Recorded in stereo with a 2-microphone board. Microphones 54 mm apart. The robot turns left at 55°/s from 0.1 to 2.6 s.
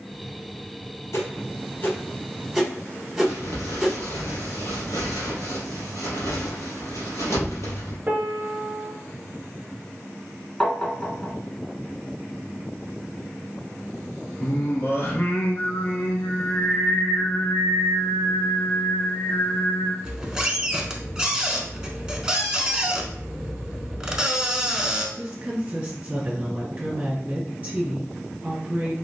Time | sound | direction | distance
1.1 | a whoosh | 65° left (ahead or behind) | 1.2 m
3.2 | crumpling | 70° left (ahead or behind) | 1.9 m
8.1 | a piano | 30° right (ahead or behind) | 0.7 m
10.6 | tapping | 15° left (ahead or behind) | 0.6 m
14.4 | singing | 55° left (ahead or behind) | 0.7 m
20.0 | a squeak | 15° right (ahead or behind) | 0.7 m
25.2 | a woman speaking | 30° right (ahead or behind) | 1.6 m